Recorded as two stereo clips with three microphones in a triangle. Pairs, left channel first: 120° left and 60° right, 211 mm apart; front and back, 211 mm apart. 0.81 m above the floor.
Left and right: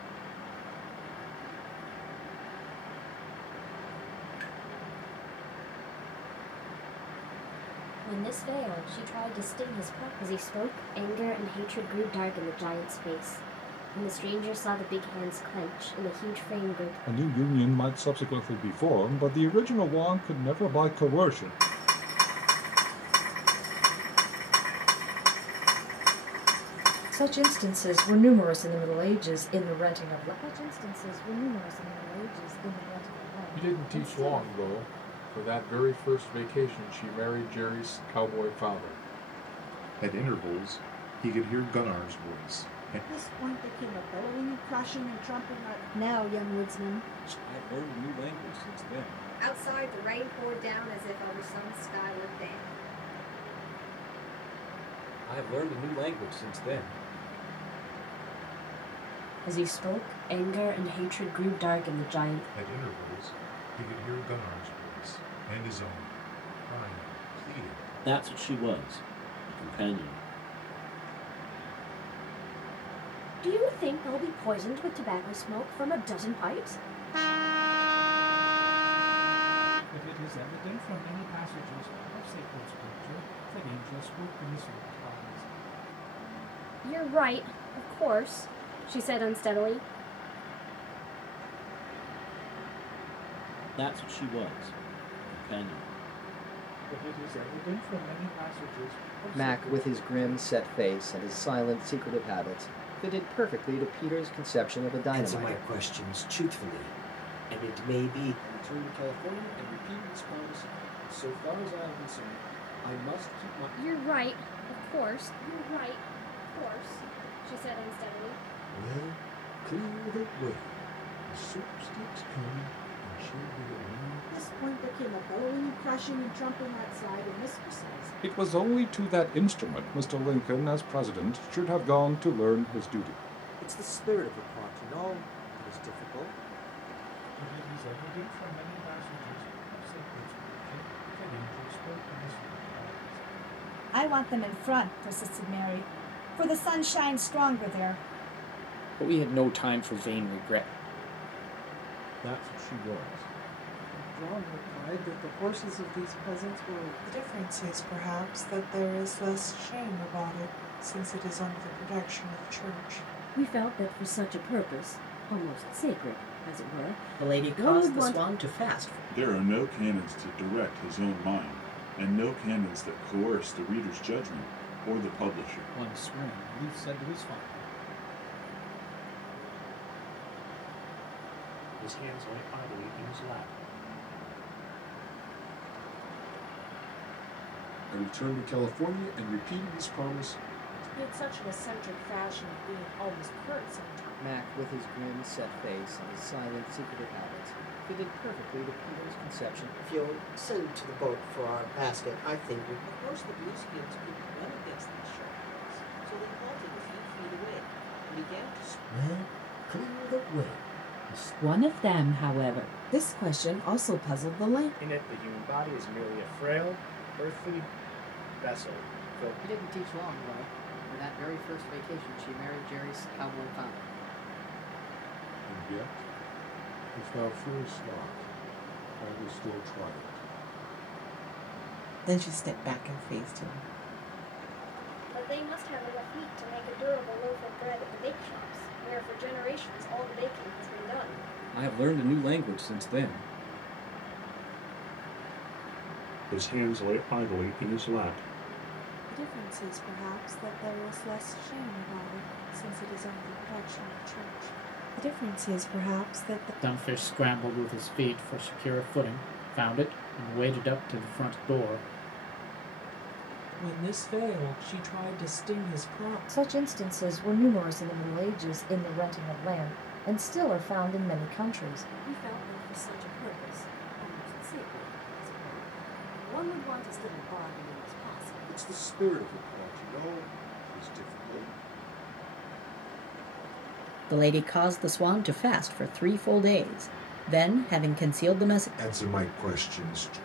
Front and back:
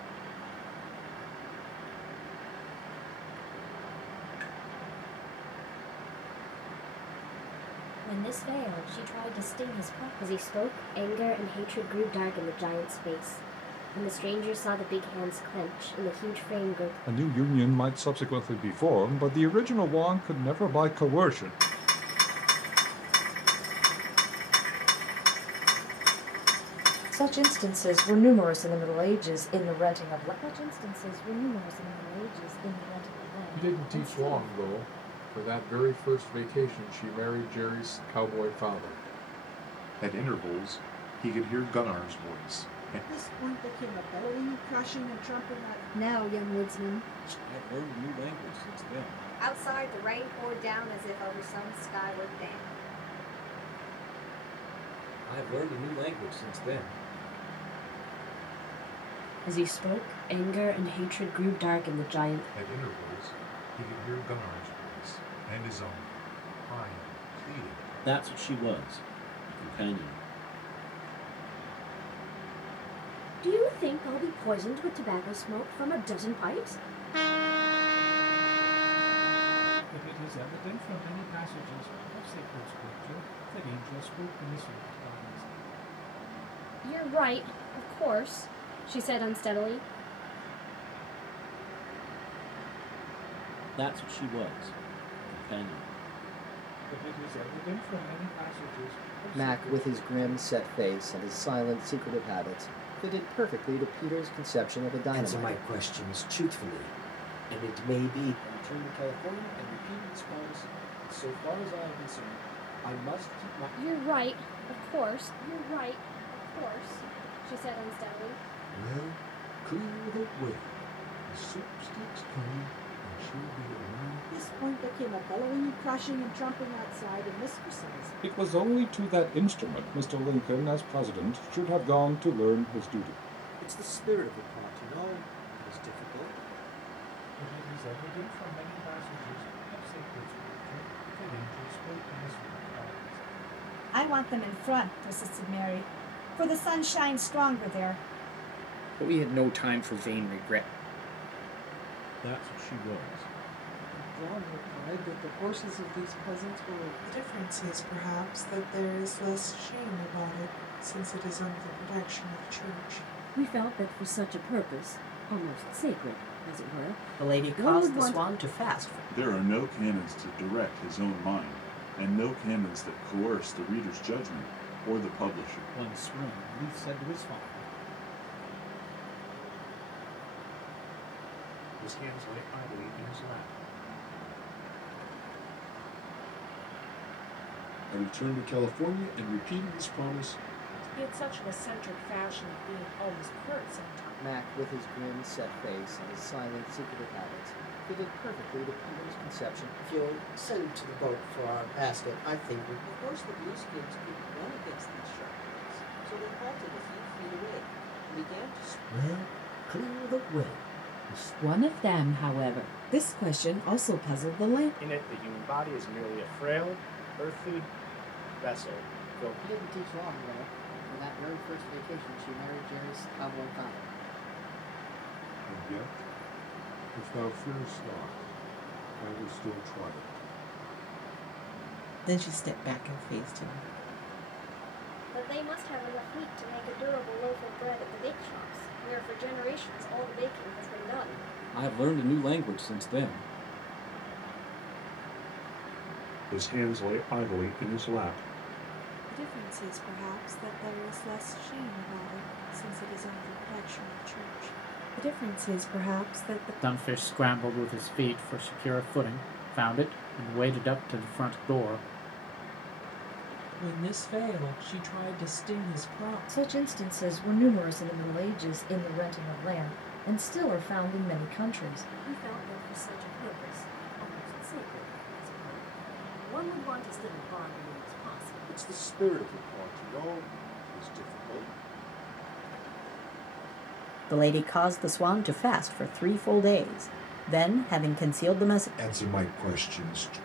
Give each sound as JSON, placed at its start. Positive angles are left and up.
{"t": 4.4, "sound": "tapping", "azimuth_deg": 30, "distance_m": 1.5}
{"t": 8.0, "sound": "a woman speaking", "azimuth_deg": 55, "distance_m": 1.5}
{"t": 10.2, "sound": "a woman speaking", "azimuth_deg": 35, "distance_m": 1.4}
{"t": 17.1, "sound": "a man speaking", "azimuth_deg": 95, "distance_m": 0.6}
{"t": 21.6, "sound": "a rattle", "azimuth_deg": 15, "distance_m": 1.0}
{"t": 27.1, "sound": "a woman speaking", "azimuth_deg": -75, "distance_m": 1.5}
{"t": 30.4, "sound": "a woman speaking", "azimuth_deg": 50, "distance_m": 0.5}
{"t": 33.5, "sound": "a man speaking", "azimuth_deg": 125, "distance_m": 1.1}
{"t": 40.0, "sound": "a man speaking", "azimuth_deg": -90, "distance_m": 0.7}
{"t": 43.1, "sound": "a woman speaking", "azimuth_deg": 20, "distance_m": 1.4}
{"t": 45.9, "sound": "a woman speaking", "azimuth_deg": -15, "distance_m": 1.2}
{"t": 47.4, "sound": "a man speaking", "azimuth_deg": 145, "distance_m": 0.9}
{"t": 49.4, "sound": "a woman speaking", "azimuth_deg": -60, "distance_m": 1.5}
{"t": 55.3, "sound": "a man speaking", "azimuth_deg": -175, "distance_m": 1.1}
{"t": 59.5, "sound": "a woman speaking", "azimuth_deg": 45, "distance_m": 1.5}
{"t": 62.5, "sound": "a man speaking", "azimuth_deg": -75, "distance_m": 1.3}
{"t": 68.0, "sound": "a man speaking", "azimuth_deg": -5, "distance_m": 1.6}
{"t": 73.4, "sound": "a woman speaking", "azimuth_deg": 35, "distance_m": 1.6}
{"t": 77.1, "sound": "a trumpet", "azimuth_deg": 10, "distance_m": 0.6}
{"t": 79.9, "sound": "a man speaking", "azimuth_deg": 15, "distance_m": 2.0}
{"t": 86.8, "sound": "a woman speaking", "azimuth_deg": 5, "distance_m": 0.8}
{"t": 93.8, "sound": "a man speaking", "azimuth_deg": 145, "distance_m": 0.7}
{"t": 96.9, "sound": "a man speaking", "azimuth_deg": 5, "distance_m": 1.5}
{"t": 99.3, "sound": "a man speaking", "azimuth_deg": -165, "distance_m": 0.6}
{"t": 105.1, "sound": "a man speaking", "azimuth_deg": 70, "distance_m": 1.4}
{"t": 108.4, "sound": "a man speaking", "azimuth_deg": -40, "distance_m": 1.1}
{"t": 113.8, "sound": "a woman speaking", "azimuth_deg": 120, "distance_m": 0.5}
{"t": 115.4, "sound": "a woman speaking", "azimuth_deg": 75, "distance_m": 1.1}
{"t": 118.7, "sound": "a man speaking", "azimuth_deg": 85, "distance_m": 1.4}
{"t": 124.3, "sound": "a woman speaking", "azimuth_deg": 120, "distance_m": 0.7}
{"t": 128.2, "sound": "a man speaking", "azimuth_deg": -150, "distance_m": 0.7}
{"t": 133.6, "sound": "a man speaking", "azimuth_deg": -165, "distance_m": 0.8}
{"t": 137.4, "sound": "a man speaking", "azimuth_deg": 75, "distance_m": 1.6}
{"t": 143.9, "sound": "a woman speaking", "azimuth_deg": -120, "distance_m": 1.0}
{"t": 149.0, "sound": "a man speaking", "azimuth_deg": 180, "distance_m": 0.6}
{"t": 152.2, "sound": "a man speaking", "azimuth_deg": 5, "distance_m": 0.5}
{"t": 154.2, "sound": "a woman speaking", "azimuth_deg": -175, "distance_m": 0.9}
{"t": 157.1, "sound": "a woman speaking", "azimuth_deg": 15, "distance_m": 1.7}
{"t": 163.4, "sound": "a woman speaking", "azimuth_deg": 155, "distance_m": 0.6}
{"t": 167.2, "sound": "a man speaking", "azimuth_deg": -80, "distance_m": 1.4}
{"t": 169.1, "sound": "a man speaking", "azimuth_deg": -55, "distance_m": 1.2}
{"t": 175.7, "sound": "a man speaking", "azimuth_deg": 65, "distance_m": 0.9}
{"t": 181.8, "sound": "a man speaking", "azimuth_deg": 5, "distance_m": 1.6}
{"t": 187.9, "sound": "a man speaking", "azimuth_deg": 50, "distance_m": 1.7}
{"t": 191.0, "sound": "a woman speaking", "azimuth_deg": 50, "distance_m": 1.3}
{"t": 194.2, "sound": "a man speaking", "azimuth_deg": -65, "distance_m": 0.6}
{"t": 199.8, "sound": "a man speaking", "azimuth_deg": 20, "distance_m": 1.6}
{"t": 202.9, "sound": "a woman speaking", "azimuth_deg": 70, "distance_m": 1.4}
{"t": 208.9, "sound": "a man speaking", "azimuth_deg": 85, "distance_m": 1.6}
{"t": 211.4, "sound": "a woman speaking", "azimuth_deg": -120, "distance_m": 0.6}
{"t": 212.9, "sound": "a woman speaking", "azimuth_deg": 50, "distance_m": 0.9}
{"t": 214.8, "sound": "a man speaking", "azimuth_deg": -85, "distance_m": 1.0}
{"t": 219.4, "sound": "a man speaking", "azimuth_deg": -150, "distance_m": 1.0}
{"t": 225.5, "sound": "a man speaking", "azimuth_deg": 70, "distance_m": 1.0}
{"t": 232.1, "sound": "a woman speaking", "azimuth_deg": 15, "distance_m": 1.1}
{"t": 235.1, "sound": "a woman speaking", "azimuth_deg": 65, "distance_m": 1.5}
{"t": 241.5, "sound": "a man speaking", "azimuth_deg": -55, "distance_m": 0.7}
{"t": 246.3, "sound": "a man speaking", "azimuth_deg": -110, "distance_m": 0.8}
{"t": 249.1, "sound": "a woman speaking", "azimuth_deg": 170, "distance_m": 1.1}
{"t": 255.0, "sound": "a woman speaking", "azimuth_deg": -100, "distance_m": 1.1}
{"t": 256.6, "sound": "a man speaking", "azimuth_deg": 80, "distance_m": 0.9}
{"t": 263.6, "sound": "a woman speaking", "azimuth_deg": 10, "distance_m": 1.8}
{"t": 266.3, "sound": "a woman speaking", "azimuth_deg": 10, "distance_m": 1.0}
{"t": 272.1, "sound": "a woman speaking", "azimuth_deg": 70, "distance_m": 1.7}
{"t": 278.5, "sound": "a man speaking", "azimuth_deg": -60, "distance_m": 1.0}
{"t": 284.1, "sound": "a man speaking", "azimuth_deg": -70, "distance_m": 0.6}
{"t": 288.8, "sound": "a man speaking", "azimuth_deg": 50, "distance_m": 1.3}